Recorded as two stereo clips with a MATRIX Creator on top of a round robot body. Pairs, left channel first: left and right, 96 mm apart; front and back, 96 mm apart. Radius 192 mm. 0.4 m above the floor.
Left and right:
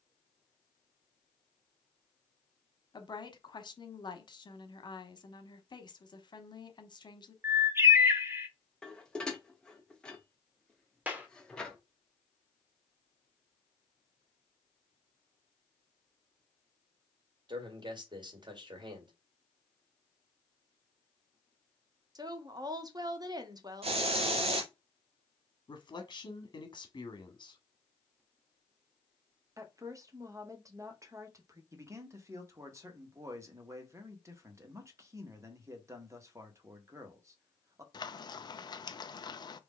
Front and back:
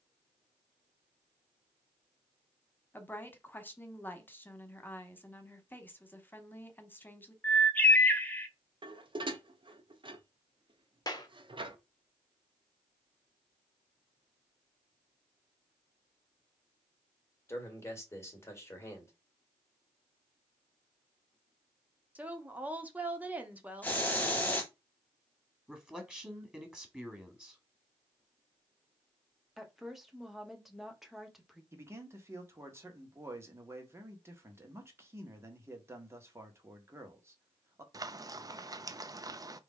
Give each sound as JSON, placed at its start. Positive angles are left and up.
{"t": 2.9, "sound": "a woman speaking", "azimuth_deg": 65, "distance_m": 1.2}
{"t": 7.4, "sound": "a bird", "azimuth_deg": -55, "distance_m": 1.2}
{"t": 8.8, "sound": "dishes clattering", "azimuth_deg": 170, "distance_m": 1.1}
{"t": 11.1, "sound": "a clap", "azimuth_deg": -25, "distance_m": 1.4}
{"t": 17.5, "sound": "a man speaking", "azimuth_deg": -60, "distance_m": 2.0}
{"t": 22.1, "sound": "a woman speaking", "azimuth_deg": -115, "distance_m": 1.3}
{"t": 23.8, "sound": "a hiss", "azimuth_deg": -75, "distance_m": 0.5}
{"t": 25.7, "sound": "a man speaking", "azimuth_deg": 105, "distance_m": 2.0}
{"t": 29.6, "sound": "a woman speaking", "azimuth_deg": -95, "distance_m": 1.5}
{"t": 31.7, "sound": "a man speaking", "azimuth_deg": -130, "distance_m": 1.7}
{"t": 37.9, "sound": "frying", "azimuth_deg": 130, "distance_m": 0.7}